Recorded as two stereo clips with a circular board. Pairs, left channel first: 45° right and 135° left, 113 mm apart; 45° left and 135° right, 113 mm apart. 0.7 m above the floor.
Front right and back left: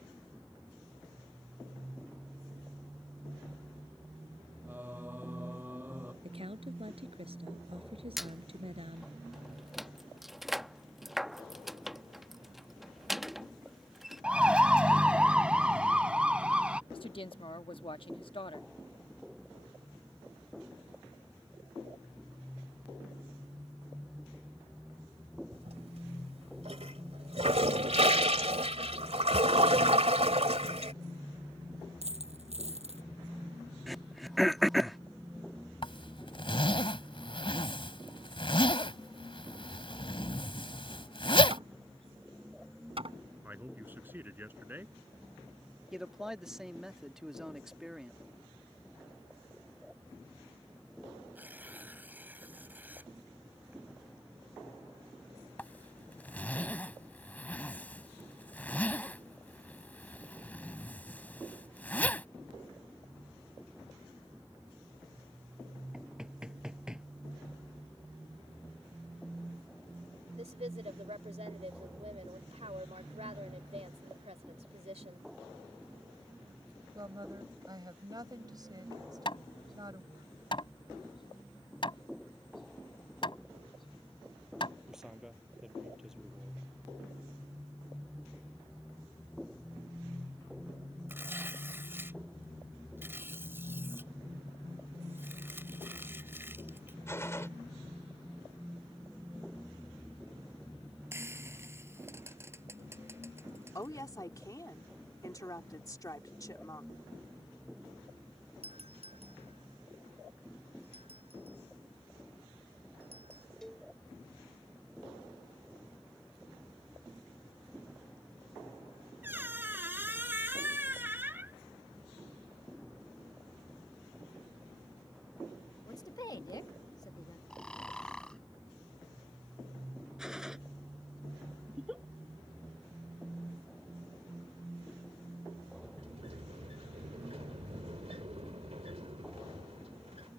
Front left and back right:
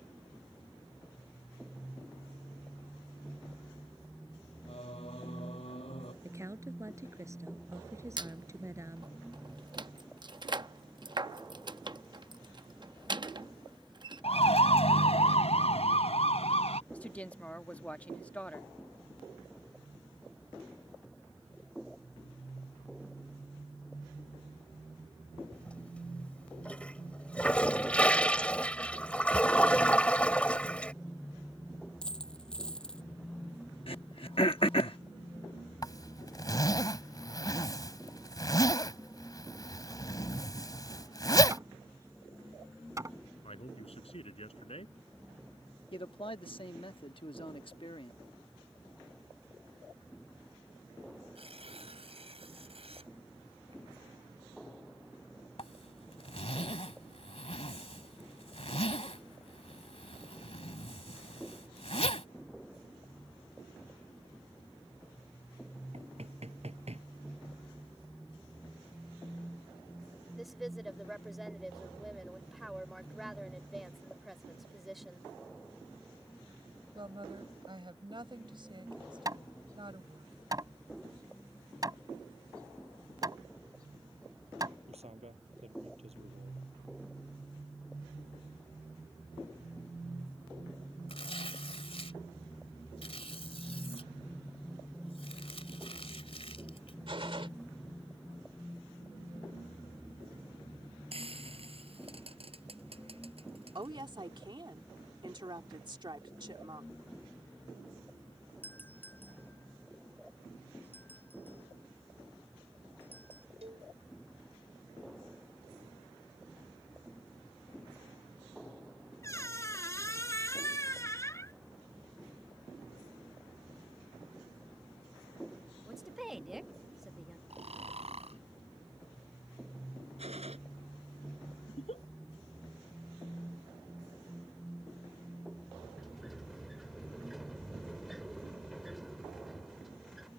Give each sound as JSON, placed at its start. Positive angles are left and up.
{"t": 4.7, "sound": "singing", "azimuth_deg": 60}
{"t": 6.2, "sound": "a woman speaking", "azimuth_deg": 165}
{"t": 8.2, "sound": "a squeak", "azimuth_deg": -140}
{"t": 14.2, "sound": "a siren", "azimuth_deg": 55}
{"t": 16.9, "sound": "a woman speaking", "azimuth_deg": -30}
{"t": 25.5, "sound": "a toilet flushing", "azimuth_deg": 120}
{"t": 32.0, "sound": "a dropped coin", "azimuth_deg": 125}
{"t": 33.9, "sound": "throat clearing", "azimuth_deg": 45}
{"t": 35.8, "sound": "a zipper", "azimuth_deg": -10}
{"t": 41.5, "sound": "hammering", "azimuth_deg": 165}
{"t": 43.4, "sound": "a man speaking", "azimuth_deg": 65}
{"t": 45.9, "sound": "a man speaking", "azimuth_deg": 50}
{"t": 51.4, "sound": "tearing paper", "azimuth_deg": -150}
{"t": 55.6, "sound": "a zipper", "azimuth_deg": 30}
{"t": 65.9, "sound": "knocking", "azimuth_deg": -140}
{"t": 70.4, "sound": "a woman speaking", "azimuth_deg": 135}
{"t": 77.0, "sound": "a woman speaking", "azimuth_deg": -175}
{"t": 79.2, "sound": "hammering", "azimuth_deg": -85}
{"t": 84.9, "sound": "a man speaking", "azimuth_deg": -140}
{"t": 91.1, "sound": "tearing paper", "azimuth_deg": 65}
{"t": 97.1, "sound": "a gunshot", "azimuth_deg": -110}
{"t": 101.1, "sound": "frying", "azimuth_deg": -160}
{"t": 103.8, "sound": "a woman speaking", "azimuth_deg": -100}
{"t": 108.6, "sound": "a doorbell", "azimuth_deg": 115}
{"t": 113.6, "sound": "a cowbell", "azimuth_deg": -130}
{"t": 119.2, "sound": "a squeak", "azimuth_deg": 80}
{"t": 125.8, "sound": "a woman speaking", "azimuth_deg": -50}
{"t": 127.5, "sound": "snoring", "azimuth_deg": -125}
{"t": 130.2, "sound": "a gunshot", "azimuth_deg": -140}
{"t": 131.7, "sound": "a giggle", "azimuth_deg": 55}
{"t": 135.8, "sound": "a sliding door", "azimuth_deg": 135}